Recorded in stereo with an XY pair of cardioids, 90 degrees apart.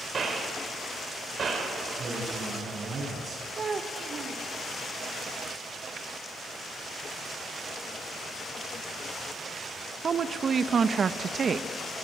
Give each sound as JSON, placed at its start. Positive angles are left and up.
{"t": 0.1, "sound": "a gunshot", "azimuth_deg": -45, "distance_m": 5.0}
{"t": 2.0, "sound": "a man speaking", "azimuth_deg": -40, "distance_m": 8.5}
{"t": 3.6, "sound": "a child speaking", "azimuth_deg": -40, "distance_m": 3.0}
{"t": 10.0, "sound": "a woman speaking", "azimuth_deg": -45, "distance_m": 1.2}